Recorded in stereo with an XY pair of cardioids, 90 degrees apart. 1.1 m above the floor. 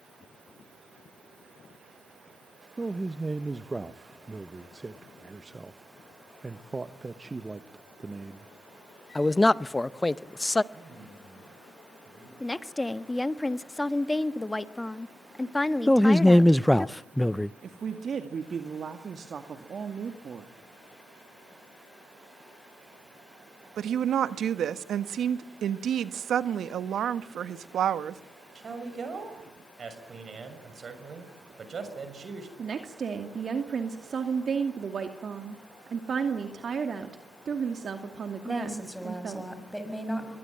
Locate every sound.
2.8 s a man speaking: 20° right, 1.0 m
9.2 s a man speaking: 20° left, 0.7 m
10.7 s a man speaking: 35° right, 7.5 m
12.4 s a woman speaking: 20° left, 1.5 m
15.9 s a man speaking: 10° left, 0.5 m
17.6 s a woman speaking: 45° right, 2.0 m
23.8 s a woman speaking: 65° right, 1.4 m
28.6 s a man speaking: 40° right, 6.5 m
32.6 s a woman speaking: 45° right, 2.5 m
38.4 s a woman speaking: 5° left, 6 m